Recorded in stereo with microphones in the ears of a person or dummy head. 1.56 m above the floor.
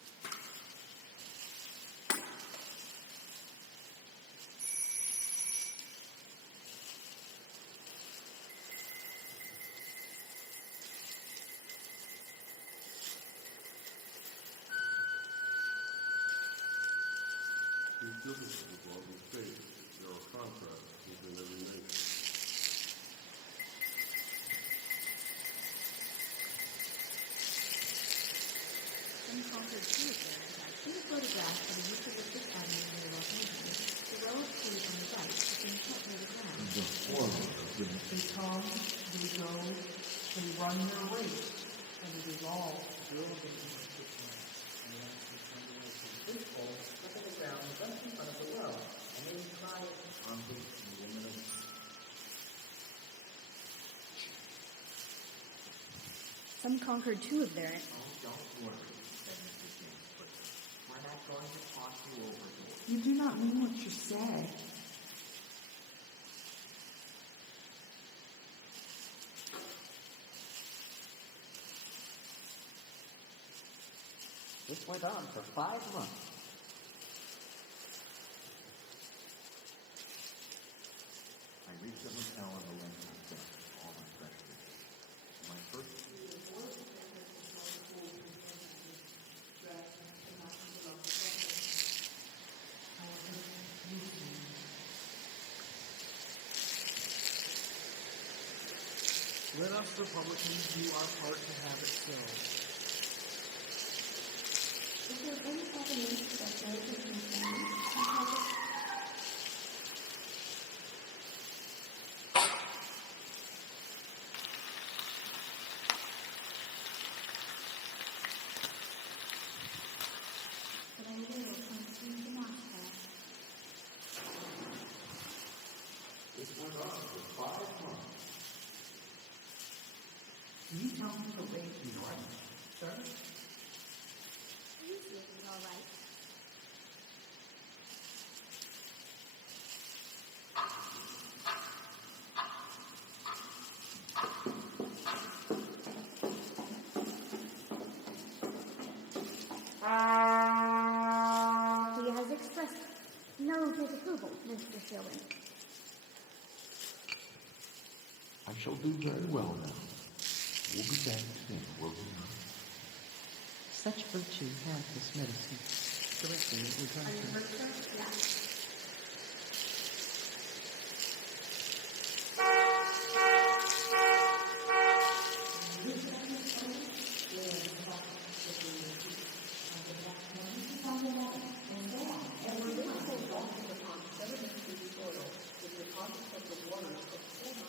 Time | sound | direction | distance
0.2 | a camera shutter | 45° left (ahead or behind) | 1.1 m
2.1 | breaking glass | 55° left (ahead or behind) | 1.3 m
4.6 | a doorbell | 45° right (ahead or behind) | 1.9 m
8.5 | cutlery clinking | 70° right (ahead or behind) | 6 m
14.7 | a flute | 40° left (ahead or behind) | 1.8 m
18.0 | a man speaking | 80° right | 1.1 m
23.6 | cutlery clinking | 40° left (ahead or behind) | 1.1 m
29.2 | a woman speaking | 60° right (ahead or behind) | 0.6 m
30.9 | a woman speaking | 60° left (ahead or behind) | 0.8 m
36.6 | a man speaking | 60° right (ahead or behind) | 1.2 m
38.1 | a woman speaking | 20° left (ahead or behind) | 1.6 m
43.0 | a man speaking | 60° right (ahead or behind) | 1.5 m
46.3 | a man speaking | 65° left (ahead or behind) | 1.8 m
50.0 | a man speaking | 50° left (ahead or behind) | 1.5 m
51.5 | a buzzer | 70° right (ahead or behind) | 3.5 m
54.1 | whispering | 20° left (ahead or behind) | 0.7 m
56.6 | a woman speaking | 45° right (ahead or behind) | 0.5 m
57.9 | a man speaking | 60° right (ahead or behind) | 1.9 m
62.9 | a woman speaking | 90° left | 0.7 m
69.5 | a microwave | 60° left (ahead or behind) | 1.5 m
74.7 | a man speaking | 20° left (ahead or behind) | 0.9 m
81.7 | a man speaking | 20° left (ahead or behind) | 1.3 m
86.0 | a woman speaking | 75° right (ahead or behind) | 2.5 m
93.0 | a woman speaking | 80° right | 6.5 m
99.5 | a man speaking | 80° right | 0.8 m
105.1 | a woman speaking | 5° right (ahead or behind) | 3 m
107.4 | laughter | 60° right (ahead or behind) | 2.5 m
112.3 | tearing paper | 25° left (ahead or behind) | 0.8 m
114.3 | frying | 60° left (ahead or behind) | 0.5 m
121.0 | a woman speaking | 25° right (ahead or behind) | 1.7 m
124.0 | a splash | centre (ahead or behind) | 3.5 m
126.3 | a man speaking | 25° right (ahead or behind) | 4.5 m
130.7 | a man speaking | 60° right (ahead or behind) | 2.5 m
134.8 | a woman speaking | 65° right (ahead or behind) | 1.1 m
140.6 | ticking | 25° left (ahead or behind) | 1.9 m
144.2 | running footsteps | 20° right (ahead or behind) | 1.6 m
149.8 | a trumpet | 25° right (ahead or behind) | 1.8 m
152.0 | a woman speaking | 15° right (ahead or behind) | 0.6 m
155.3 | tapping | 5° right (ahead or behind) | 0.5 m
158.5 | a man speaking | 30° left (ahead or behind) | 0.9 m
163.7 | a woman speaking | 35° right (ahead or behind) | 0.5 m
167.0 | a woman speaking | 75° right (ahead or behind) | 3 m
172.4 | an alarm | 85° right | 5 m
175.5 | a woman speaking | 85° right | 5 m
182.4 | a woman speaking | 10° right (ahead or behind) | 3.5 m